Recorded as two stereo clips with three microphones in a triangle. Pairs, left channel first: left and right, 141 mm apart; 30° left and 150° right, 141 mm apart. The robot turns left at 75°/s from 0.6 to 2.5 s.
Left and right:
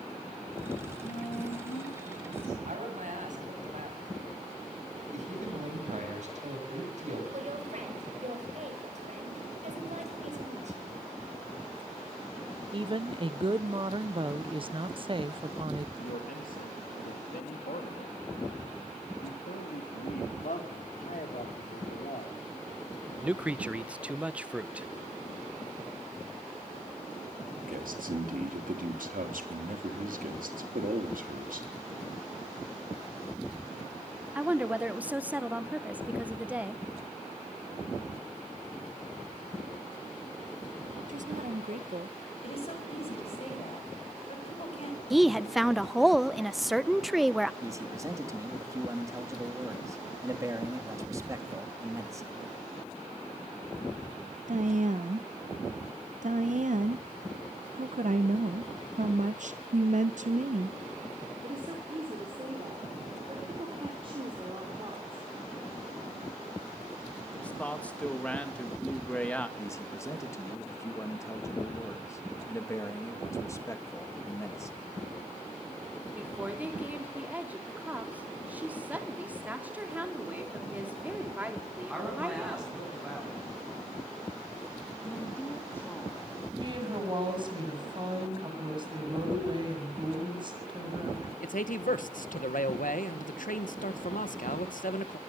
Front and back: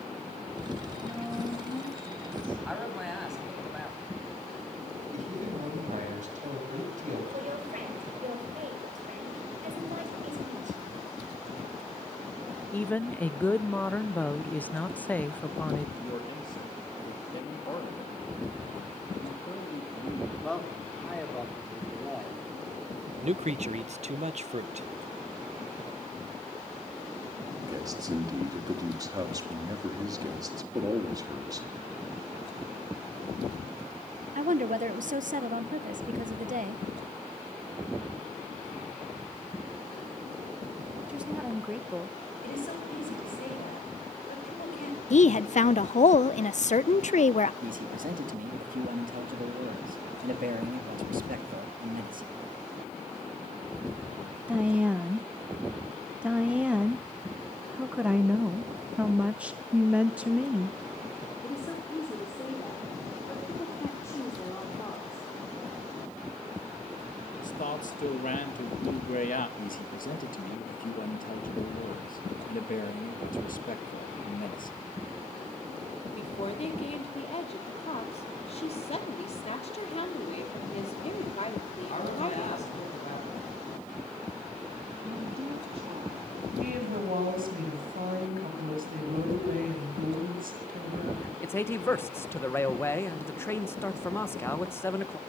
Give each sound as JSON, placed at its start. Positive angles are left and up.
{"t": 1.0, "sound": "a woman speaking", "azimuth_deg": 135, "distance_m": 4.5}
{"t": 2.6, "sound": "a man speaking", "azimuth_deg": -65, "distance_m": 8.0}
{"t": 5.1, "sound": "a man speaking", "azimuth_deg": -120, "distance_m": 9.5}
{"t": 7.3, "sound": "a woman speaking", "azimuth_deg": -125, "distance_m": 6.5}
{"t": 12.7, "sound": "a woman speaking", "azimuth_deg": -45, "distance_m": 0.8}
{"t": 16.0, "sound": "a man speaking", "azimuth_deg": 85, "distance_m": 2.5}
{"t": 20.3, "sound": "a man speaking", "azimuth_deg": 115, "distance_m": 4.0}
{"t": 23.2, "sound": "a man speaking", "azimuth_deg": -170, "distance_m": 0.5}
{"t": 27.6, "sound": "a man speaking", "azimuth_deg": -85, "distance_m": 3.5}
{"t": 34.4, "sound": "a woman speaking", "azimuth_deg": -170, "distance_m": 1.0}
{"t": 41.1, "sound": "a woman speaking", "azimuth_deg": -65, "distance_m": 1.1}
{"t": 42.4, "sound": "a woman speaking", "azimuth_deg": 45, "distance_m": 7.0}
{"t": 45.1, "sound": "a woman speaking", "azimuth_deg": 0, "distance_m": 0.5}
{"t": 47.6, "sound": "a man speaking", "azimuth_deg": -160, "distance_m": 2.0}
{"t": 54.5, "sound": "a woman speaking", "azimuth_deg": -70, "distance_m": 0.7}
{"t": 61.4, "sound": "a woman speaking", "azimuth_deg": -40, "distance_m": 3.5}
{"t": 67.4, "sound": "a man speaking", "azimuth_deg": 10, "distance_m": 2.0}
{"t": 69.6, "sound": "a man speaking", "azimuth_deg": 20, "distance_m": 2.0}
{"t": 76.2, "sound": "a woman speaking", "azimuth_deg": -10, "distance_m": 4.0}
{"t": 81.9, "sound": "a man speaking", "azimuth_deg": -5, "distance_m": 9.5}
{"t": 85.0, "sound": "a woman speaking", "azimuth_deg": 165, "distance_m": 2.5}
{"t": 86.6, "sound": "a woman speaking", "azimuth_deg": -145, "distance_m": 8.0}
{"t": 91.4, "sound": "a man speaking", "azimuth_deg": 105, "distance_m": 1.4}